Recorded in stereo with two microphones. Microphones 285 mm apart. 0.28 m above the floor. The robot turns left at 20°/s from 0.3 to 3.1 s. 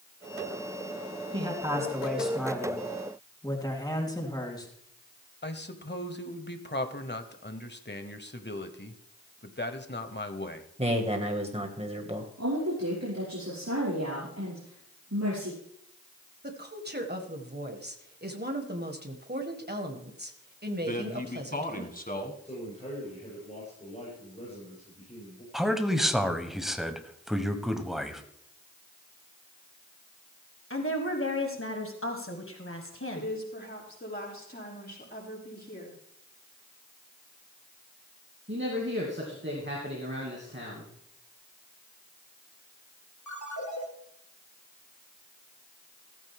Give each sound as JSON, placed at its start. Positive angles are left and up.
{"t": 1.3, "sound": "a man speaking", "azimuth_deg": -160, "distance_m": 3.5}
{"t": 5.4, "sound": "a man speaking", "side_deg": 35, "distance_m": 1.2}
{"t": 10.8, "sound": "a man speaking", "side_deg": -20, "distance_m": 1.5}
{"t": 12.4, "sound": "a woman speaking", "side_deg": -70, "distance_m": 6.0}
{"t": 16.4, "sound": "a woman speaking", "side_deg": -35, "distance_m": 1.5}
{"t": 20.8, "sound": "a man speaking", "side_deg": 30, "distance_m": 2.0}
{"t": 22.4, "sound": "a man speaking", "side_deg": 25, "distance_m": 7.5}
{"t": 25.5, "sound": "a man speaking", "side_deg": 0, "distance_m": 1.4}
{"t": 30.7, "sound": "a woman speaking", "side_deg": 50, "distance_m": 1.7}
{"t": 33.1, "sound": "a woman speaking", "side_deg": 35, "distance_m": 5.0}
{"t": 38.5, "sound": "a man speaking", "side_deg": -40, "distance_m": 3.0}
{"t": 43.3, "sound": "a ringtone", "side_deg": 80, "distance_m": 2.0}